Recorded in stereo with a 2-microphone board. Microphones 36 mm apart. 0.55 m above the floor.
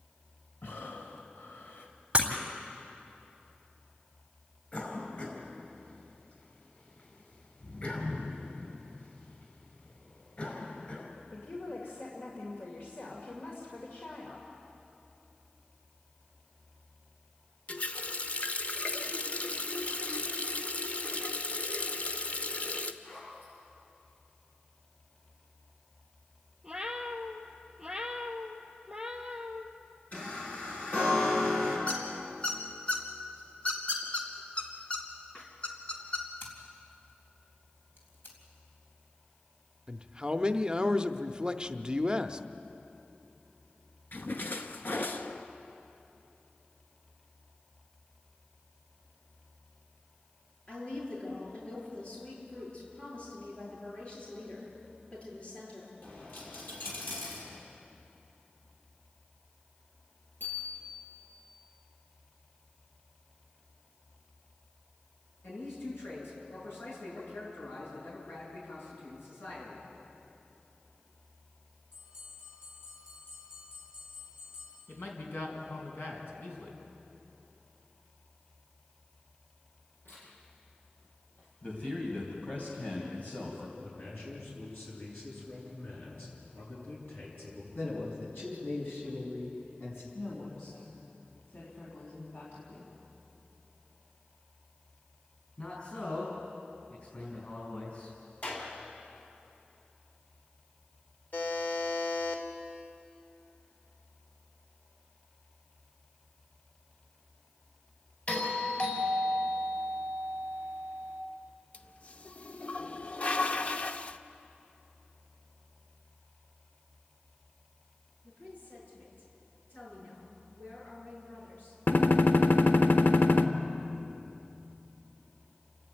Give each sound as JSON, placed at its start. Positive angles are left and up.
{"t": 0.6, "sound": "breathing", "side_deg": 75, "distance_m": 2.0}
{"t": 2.1, "sound": "breaking glass", "side_deg": -35, "distance_m": 3.0}
{"t": 4.7, "sound": "a cough", "side_deg": 50, "distance_m": 5.5}
{"t": 11.3, "sound": "a woman speaking", "side_deg": 60, "distance_m": 2.5}
{"t": 17.7, "sound": "a running tap", "side_deg": 40, "distance_m": 0.8}
{"t": 23.0, "sound": "a zipper", "side_deg": 75, "distance_m": 9.5}
{"t": 26.6, "sound": "a cat meowing", "side_deg": -15, "distance_m": 1.6}
{"t": 30.1, "sound": "a chime", "side_deg": 40, "distance_m": 8.0}
{"t": 31.9, "sound": "a squeak", "side_deg": 30, "distance_m": 2.5}
{"t": 36.4, "sound": "scissors", "side_deg": 75, "distance_m": 4.0}
{"t": 39.9, "sound": "a man speaking", "side_deg": -20, "distance_m": 0.7}
{"t": 44.1, "sound": "a splash", "side_deg": 60, "distance_m": 1.2}
{"t": 50.7, "sound": "a woman speaking", "side_deg": 35, "distance_m": 9.0}
{"t": 56.0, "sound": "a dropped coin", "side_deg": 65, "distance_m": 5.5}
{"t": 60.4, "sound": "a bicycle bell", "side_deg": 60, "distance_m": 9.5}
{"t": 65.4, "sound": "a man speaking", "side_deg": 85, "distance_m": 8.0}
{"t": 71.9, "sound": "a bell", "side_deg": 75, "distance_m": 6.5}
{"t": 74.9, "sound": "a man speaking", "side_deg": 80, "distance_m": 4.5}
{"t": 80.0, "sound": "tearing paper", "side_deg": 65, "distance_m": 7.0}
{"t": 81.6, "sound": "a man speaking", "side_deg": 40, "distance_m": 3.0}
{"t": 83.8, "sound": "a man speaking", "side_deg": 75, "distance_m": 7.5}
{"t": 87.8, "sound": "a man speaking", "side_deg": 75, "distance_m": 5.5}
{"t": 90.1, "sound": "a woman speaking", "side_deg": 70, "distance_m": 4.0}
{"t": 95.6, "sound": "a man speaking", "side_deg": 45, "distance_m": 5.5}
{"t": 98.4, "sound": "a clap", "side_deg": 55, "distance_m": 4.0}
{"t": 101.3, "sound": "a buzzer", "side_deg": 60, "distance_m": 2.0}
{"t": 108.3, "sound": "a doorbell", "side_deg": 50, "distance_m": 5.0}
{"t": 111.7, "sound": "a toilet flushing", "side_deg": 40, "distance_m": 0.6}
{"t": 118.2, "sound": "a woman speaking", "side_deg": 45, "distance_m": 7.5}
{"t": 121.9, "sound": "a gunshot", "side_deg": 65, "distance_m": 0.9}